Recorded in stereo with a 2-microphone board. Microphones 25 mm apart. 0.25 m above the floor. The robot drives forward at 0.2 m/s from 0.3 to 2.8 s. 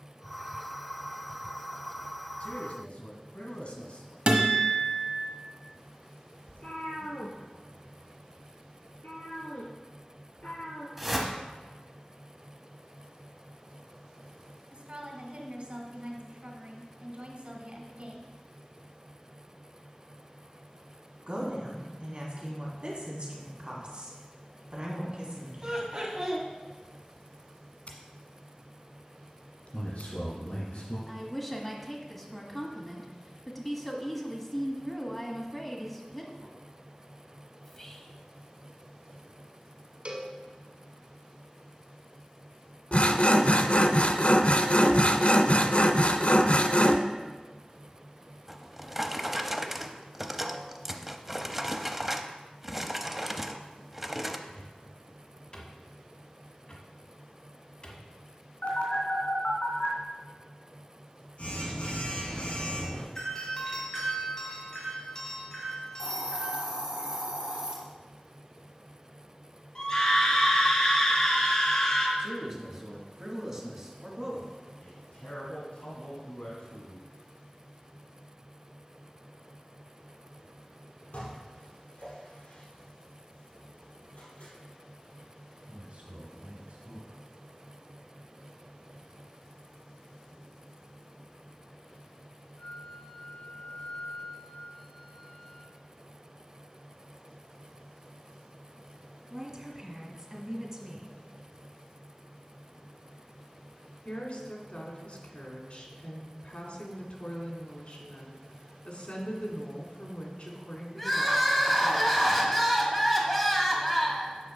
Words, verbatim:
Seriousness or frivolousness. Estrella had hidden herself behind some shrubbery and joined Sylvia at the gate. Go down and ask him what this instrument costs, but I won't kiss him. What a swell length. I wish I might take this for a compliment, but to be so easily seen through, I am afraid, is pitiful. Seriousness or frivolousness or both. A terrible tumble you are through. Write to her parents and leave it to me. Harry stepped out of his carriage and, passing the toiling militiamen, ascended the knoll from which, according to the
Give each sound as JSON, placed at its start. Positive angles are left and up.
{"t": 2.4, "sound": "a man speaking", "side_deg": 50, "distance_m": 2.0}
{"t": 4.3, "sound": "a guitar", "side_deg": -45, "distance_m": 1.3}
{"t": 6.5, "sound": "a cat meowing", "side_deg": 80, "distance_m": 3.0}
{"t": 11.0, "sound": "a whoosh", "side_deg": -5, "distance_m": 1.4}
{"t": 14.7, "sound": "a woman speaking", "side_deg": -55, "distance_m": 1.8}
{"t": 21.3, "sound": "a woman speaking", "side_deg": -45, "distance_m": 2.0}
{"t": 25.6, "sound": "laughter", "side_deg": -30, "distance_m": 2.0}
{"t": 27.9, "sound": "scissors", "side_deg": 60, "distance_m": 1.4}
{"t": 29.7, "sound": "a man speaking", "side_deg": 65, "distance_m": 3.5}
{"t": 31.1, "sound": "a woman speaking", "side_deg": 5, "distance_m": 1.6}
{"t": 37.6, "sound": "whispering", "side_deg": 15, "distance_m": 1.1}
{"t": 40.0, "sound": "a cowbell", "side_deg": -55, "distance_m": 1.5}
{"t": 42.9, "sound": "sawing", "side_deg": 60, "distance_m": 0.6}
{"t": 48.5, "sound": "a drawer", "side_deg": -10, "distance_m": 0.6}
{"t": 54.5, "sound": "a cupboard door", "side_deg": 40, "distance_m": 1.4}
{"t": 58.6, "sound": "a phone buzzing", "side_deg": 55, "distance_m": 2.5}
{"t": 63.1, "sound": "a doorbell", "side_deg": 25, "distance_m": 2.5}
{"t": 66.0, "sound": "a hiss", "side_deg": -40, "distance_m": 3.0}
{"t": 69.8, "sound": "a scream", "side_deg": 30, "distance_m": 3.0}
{"t": 72.2, "sound": "a man speaking", "side_deg": -20, "distance_m": 2.5}
{"t": 74.8, "sound": "a man speaking", "side_deg": 50, "distance_m": 2.0}
{"t": 81.1, "sound": "dishes clattering", "side_deg": 55, "distance_m": 4.0}
{"t": 85.7, "sound": "a man speaking", "side_deg": -55, "distance_m": 2.0}
{"t": 92.6, "sound": "a flute", "side_deg": 40, "distance_m": 4.0}
{"t": 99.3, "sound": "a woman speaking", "side_deg": -25, "distance_m": 1.4}
{"t": 104.0, "sound": "a woman speaking", "side_deg": 45, "distance_m": 2.5}
{"t": 111.0, "sound": "crying", "side_deg": 5, "distance_m": 1.6}